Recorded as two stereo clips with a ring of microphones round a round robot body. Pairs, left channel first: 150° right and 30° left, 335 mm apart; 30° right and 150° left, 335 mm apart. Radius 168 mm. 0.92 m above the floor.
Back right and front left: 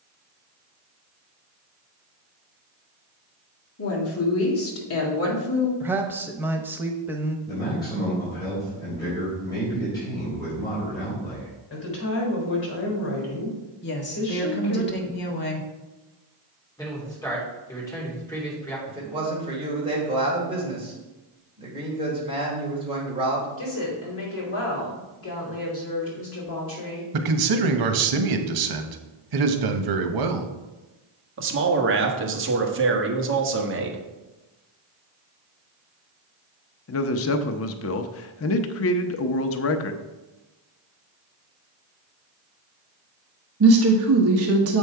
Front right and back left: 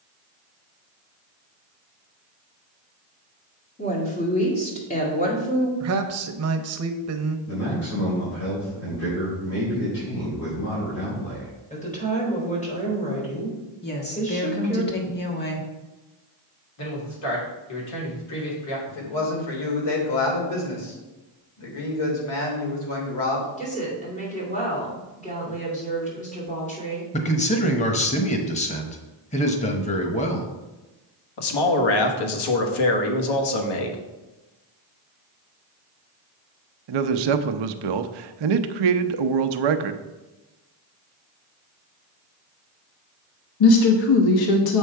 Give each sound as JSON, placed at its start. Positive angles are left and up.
{"t": 3.8, "sound": "a woman speaking", "azimuth_deg": -100, "distance_m": 2.0}
{"t": 5.8, "sound": "a man speaking", "azimuth_deg": 115, "distance_m": 0.9}
{"t": 7.5, "sound": "a man speaking", "azimuth_deg": -70, "distance_m": 4.0}
{"t": 11.7, "sound": "a woman speaking", "azimuth_deg": -100, "distance_m": 4.0}
{"t": 13.8, "sound": "a woman speaking", "azimuth_deg": -90, "distance_m": 1.6}
{"t": 16.8, "sound": "a man speaking", "azimuth_deg": -70, "distance_m": 3.0}
{"t": 18.9, "sound": "a man speaking", "azimuth_deg": -45, "distance_m": 3.0}
{"t": 23.6, "sound": "a woman speaking", "azimuth_deg": -100, "distance_m": 3.0}
{"t": 27.1, "sound": "a man speaking", "azimuth_deg": 40, "distance_m": 1.0}
{"t": 31.4, "sound": "a man speaking", "azimuth_deg": -25, "distance_m": 1.3}
{"t": 36.9, "sound": "a man speaking", "azimuth_deg": 160, "distance_m": 0.7}
{"t": 43.6, "sound": "a woman speaking", "azimuth_deg": -15, "distance_m": 1.1}